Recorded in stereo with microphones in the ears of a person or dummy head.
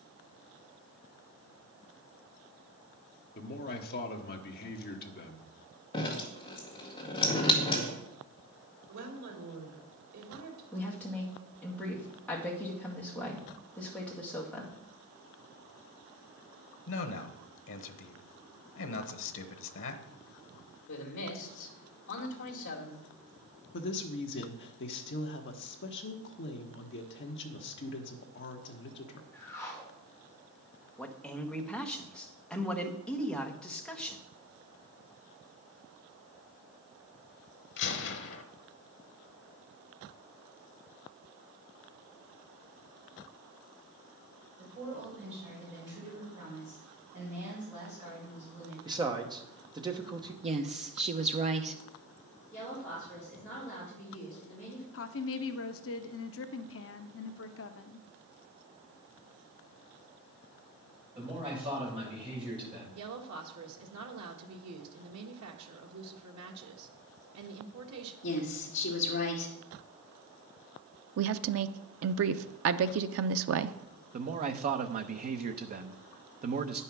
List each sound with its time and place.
3.4 s a man speaking: 45° left (ahead or behind), 0.8 m
5.9 s dripping: 25° left (ahead or behind), 1.9 m
8.9 s a woman speaking: 80° right, 3 m
10.7 s a woman speaking: 5° left (ahead or behind), 2 m
16.9 s a man speaking: 60° left (ahead or behind), 1.0 m
20.9 s a man speaking: 60° left (ahead or behind), 1.8 m
23.7 s a woman speaking: 55° left (ahead or behind), 1.2 m
29.3 s a whoosh: 10° left (ahead or behind), 2.5 m
31.0 s a man speaking: centre (ahead or behind), 1.1 m
37.8 s a gunshot: 55° left (ahead or behind), 1.0 m
44.6 s a woman speaking: 30° right (ahead or behind), 5 m
48.9 s a man speaking: 20° right (ahead or behind), 0.9 m
50.4 s a woman speaking: 30° right (ahead or behind), 0.7 m
52.5 s a woman speaking: centre (ahead or behind), 3.5 m
54.9 s a woman speaking: 60° left (ahead or behind), 0.6 m
61.1 s a man speaking: 25° right (ahead or behind), 6 m
63.0 s a woman speaking: 80° right, 1.3 m
68.2 s a woman speaking: 50° left (ahead or behind), 1.8 m
71.2 s a woman speaking: 70° right (ahead or behind), 0.5 m
74.1 s a man speaking: 45° right (ahead or behind), 0.7 m